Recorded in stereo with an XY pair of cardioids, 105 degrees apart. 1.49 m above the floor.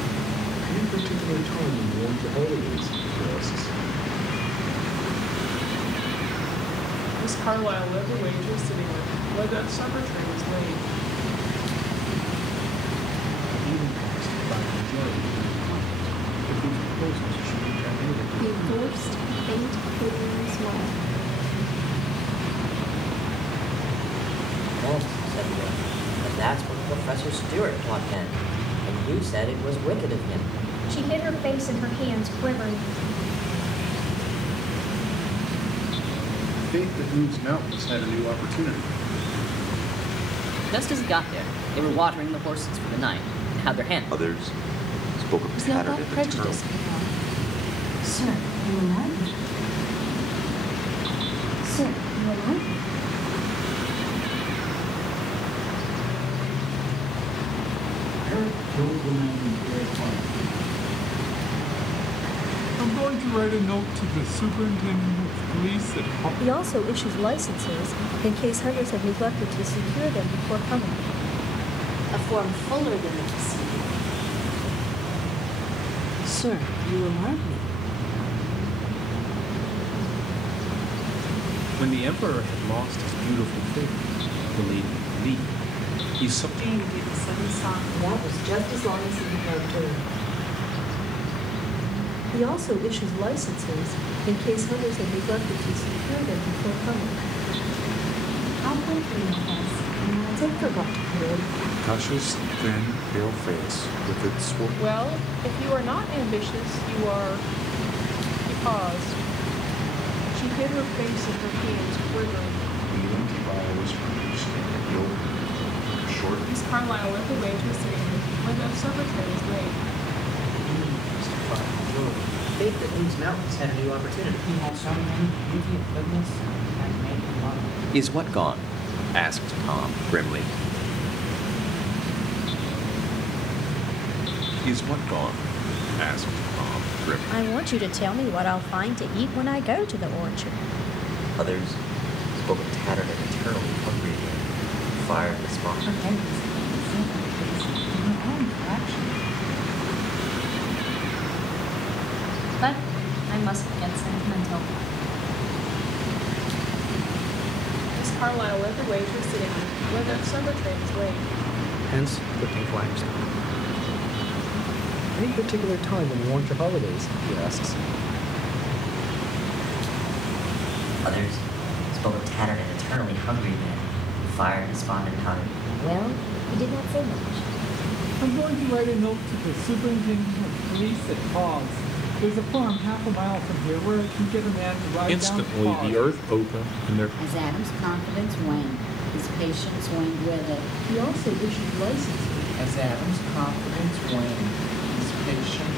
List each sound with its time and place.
0.7 s a man speaking: 50° right, 4 m
7.2 s a woman speaking: 55° right, 2 m
13.5 s a man speaking: 65° right, 1.0 m
18.4 s a woman speaking: 70° right, 3 m
24.8 s a man speaking: 40° right, 3 m
30.9 s a woman speaking: 30° right, 2.5 m
36.6 s a man speaking: 60° right, 2 m
40.7 s a man speaking: 50° right, 1.1 m
44.1 s a man speaking: 35° right, 1.0 m
45.6 s a woman speaking: 55° right, 1.3 m
48.0 s a woman speaking: 25° right, 3 m
51.6 s a woman speaking: 60° right, 2.5 m
58.2 s a man speaking: 45° right, 4 m
62.8 s a man speaking: straight ahead, 1.2 m
66.4 s a woman speaking: 15° left, 0.7 m
72.1 s a woman speaking: 50° right, 3 m
76.2 s a woman speaking: 15° right, 0.7 m
81.8 s a man speaking: 60° right, 1.0 m
86.6 s a woman speaking: 65° right, 4 m
87.9 s a woman speaking: 55° right, 4 m
92.3 s a woman speaking: 35° right, 2 m
98.6 s a woman speaking: 30° right, 3 m
100.3 s a woman speaking: 20° right, 1.1 m
101.8 s a man speaking: 40° right, 1.1 m
104.8 s a woman speaking: straight ahead, 0.8 m
110.3 s a woman speaking: 70° right, 1.3 m
112.9 s a man speaking: 70° right, 4.5 m
116.5 s a woman speaking: 20° right, 2 m
120.5 s a man speaking: 65° right, 4.5 m
122.5 s a man speaking: 55° right, 4 m
124.5 s a man speaking: 30° right, 3 m
127.9 s a man speaking: 30° right, 0.7 m
134.6 s a man speaking: 60° right, 0.9 m
137.3 s a woman speaking: 55° left, 0.5 m
141.4 s a man speaking: 40° right, 2.5 m
145.8 s a woman speaking: 30° right, 3 m
152.6 s a woman speaking: 30° right, 3 m
158.0 s a woman speaking: 50° right, 2.0 m
161.9 s a man speaking: 10° left, 0.6 m
165.2 s a man speaking: straight ahead, 0.8 m
171.1 s a man speaking: 65° right, 4.5 m
175.8 s a woman speaking: 5° left, 0.8 m
178.2 s a man speaking: 65° right, 0.9 m
185.1 s a man speaking: 5° right, 0.8 m
187.2 s a woman speaking: 65° right, 2 m
190.9 s a woman speaking: 25° right, 1.7 m
192.6 s a woman speaking: 35° right, 3 m